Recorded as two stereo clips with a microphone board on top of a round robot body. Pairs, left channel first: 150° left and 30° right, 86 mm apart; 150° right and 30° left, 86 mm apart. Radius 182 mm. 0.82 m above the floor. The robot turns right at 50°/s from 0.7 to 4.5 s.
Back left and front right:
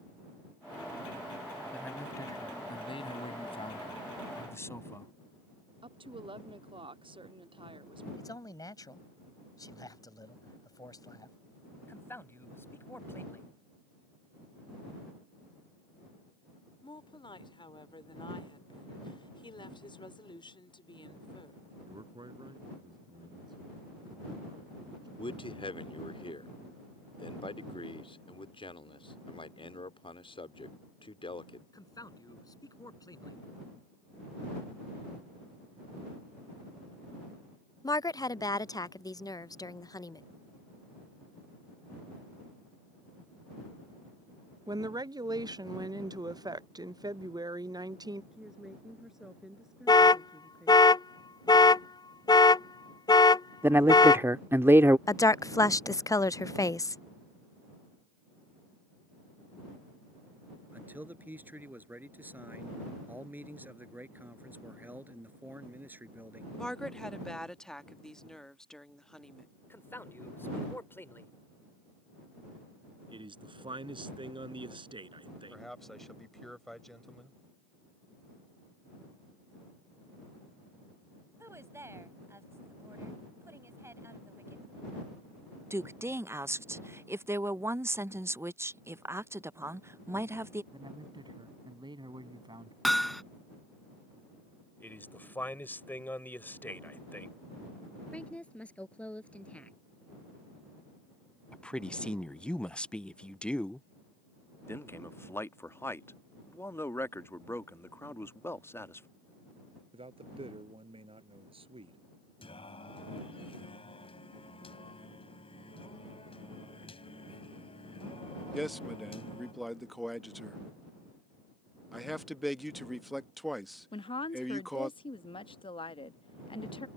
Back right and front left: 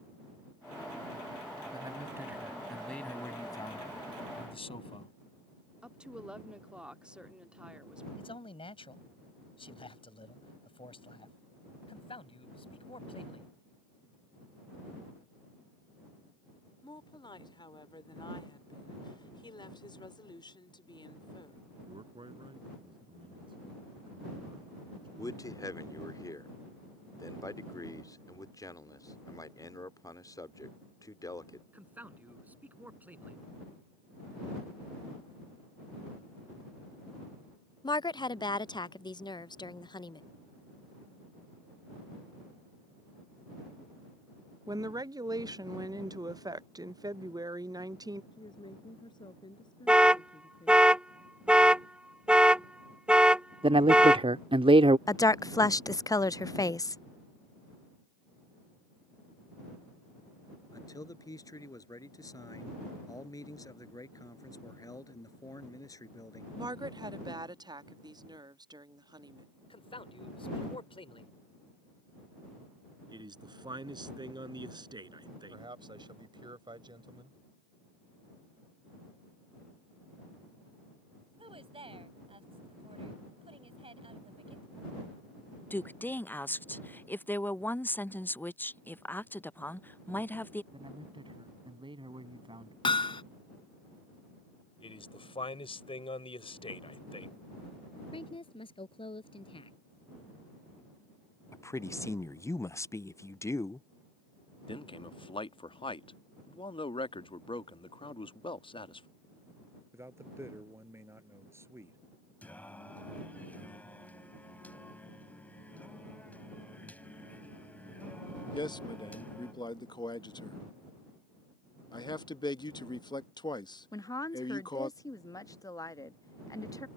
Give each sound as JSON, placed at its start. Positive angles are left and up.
{"t": 1.7, "sound": "a man speaking", "azimuth_deg": 70}
{"t": 5.8, "sound": "a woman speaking", "azimuth_deg": -50}
{"t": 8.2, "sound": "a man speaking", "azimuth_deg": -165}
{"t": 11.9, "sound": "a man speaking", "azimuth_deg": -145}
{"t": 16.8, "sound": "a woman speaking", "azimuth_deg": 175}
{"t": 21.9, "sound": "a man speaking", "azimuth_deg": 5}
{"t": 25.2, "sound": "a man speaking", "azimuth_deg": 160}
{"t": 31.7, "sound": "a man speaking", "azimuth_deg": 100}
{"t": 37.8, "sound": "a woman speaking", "azimuth_deg": -170}
{"t": 44.7, "sound": "a woman speaking", "azimuth_deg": 0}
{"t": 48.3, "sound": "a woman speaking", "azimuth_deg": -115}
{"t": 49.9, "sound": "an alarm", "azimuth_deg": 110}
{"t": 53.6, "sound": "a man speaking", "azimuth_deg": 35}
{"t": 55.1, "sound": "a woman speaking", "azimuth_deg": -175}
{"t": 60.7, "sound": "a man speaking", "azimuth_deg": -100}
{"t": 66.6, "sound": "a woman speaking", "azimuth_deg": 65}
{"t": 69.7, "sound": "a man speaking", "azimuth_deg": -145}
{"t": 73.1, "sound": "a man speaking", "azimuth_deg": -5}
{"t": 75.5, "sound": "a man speaking", "azimuth_deg": 60}
{"t": 81.4, "sound": "a woman speaking", "azimuth_deg": 30}
{"t": 85.7, "sound": "a woman speaking", "azimuth_deg": -85}
{"t": 90.7, "sound": "a man speaking", "azimuth_deg": 5}
{"t": 92.8, "sound": "hammering", "azimuth_deg": -120}
{"t": 94.8, "sound": "a man speaking", "azimuth_deg": -140}
{"t": 98.1, "sound": "a woman speaking", "azimuth_deg": -135}
{"t": 101.5, "sound": "a woman speaking", "azimuth_deg": -140}
{"t": 104.7, "sound": "a man speaking", "azimuth_deg": -150}
{"t": 109.9, "sound": "a man speaking", "azimuth_deg": -30}
{"t": 112.4, "sound": "singing", "azimuth_deg": 135}
{"t": 118.5, "sound": "a man speaking", "azimuth_deg": -120}
{"t": 123.9, "sound": "a woman speaking", "azimuth_deg": 160}